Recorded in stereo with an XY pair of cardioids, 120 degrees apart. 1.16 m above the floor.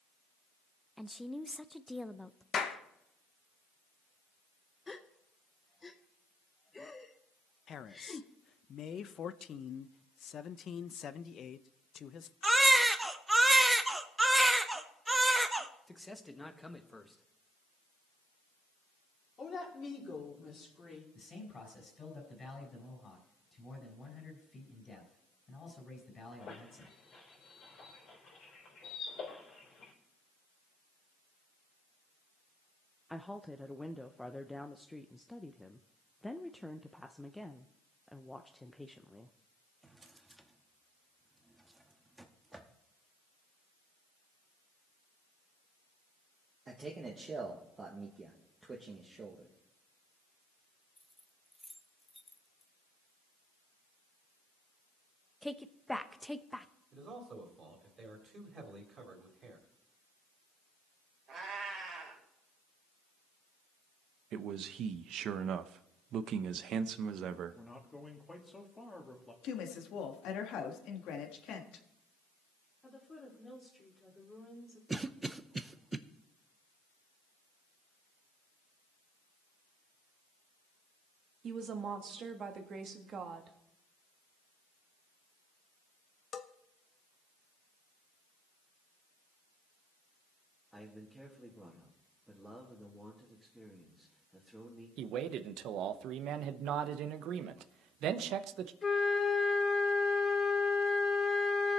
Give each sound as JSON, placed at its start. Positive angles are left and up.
{"t": 1.0, "sound": "a woman speaking", "azimuth_deg": 5, "distance_m": 0.6}
{"t": 2.5, "sound": "a clap", "azimuth_deg": 50, "distance_m": 1.1}
{"t": 4.9, "sound": "a gasp", "azimuth_deg": 20, "distance_m": 0.8}
{"t": 7.7, "sound": "a man speaking", "azimuth_deg": 45, "distance_m": 0.5}
{"t": 12.4, "sound": "a baby crying", "azimuth_deg": -15, "distance_m": 0.8}
{"t": 15.9, "sound": "a man speaking", "azimuth_deg": 15, "distance_m": 1.2}
{"t": 19.4, "sound": "a woman speaking", "azimuth_deg": 40, "distance_m": 3.5}
{"t": 21.1, "sound": "a man speaking", "azimuth_deg": 35, "distance_m": 4.5}
{"t": 26.4, "sound": "a squeak", "azimuth_deg": 50, "distance_m": 3.5}
{"t": 33.1, "sound": "a woman speaking", "azimuth_deg": 10, "distance_m": 0.5}
{"t": 39.8, "sound": "a drawer", "azimuth_deg": -20, "distance_m": 1.1}
{"t": 46.7, "sound": "a man speaking", "azimuth_deg": -30, "distance_m": 1.5}
{"t": 51.0, "sound": "keys jangling", "azimuth_deg": 5, "distance_m": 1.1}
{"t": 55.4, "sound": "a woman speaking", "azimuth_deg": 5, "distance_m": 0.8}
{"t": 56.9, "sound": "a man speaking", "azimuth_deg": -40, "distance_m": 3.0}
{"t": 61.3, "sound": "a cat meowing", "azimuth_deg": -45, "distance_m": 2.5}
{"t": 64.3, "sound": "a man speaking", "azimuth_deg": -60, "distance_m": 0.7}
{"t": 67.5, "sound": "a man speaking", "azimuth_deg": 15, "distance_m": 2.0}
{"t": 69.4, "sound": "a woman speaking", "azimuth_deg": 70, "distance_m": 1.5}
{"t": 72.8, "sound": "a woman speaking", "azimuth_deg": 20, "distance_m": 2.5}
{"t": 74.9, "sound": "a cough", "azimuth_deg": -25, "distance_m": 0.7}
{"t": 81.4, "sound": "a woman speaking", "azimuth_deg": -45, "distance_m": 1.5}
{"t": 86.3, "sound": "a bell", "azimuth_deg": 45, "distance_m": 0.7}
{"t": 90.7, "sound": "a man speaking", "azimuth_deg": -5, "distance_m": 2.0}
{"t": 95.0, "sound": "a man speaking", "azimuth_deg": -70, "distance_m": 0.8}
{"t": 98.8, "sound": "a flute", "azimuth_deg": 30, "distance_m": 3.5}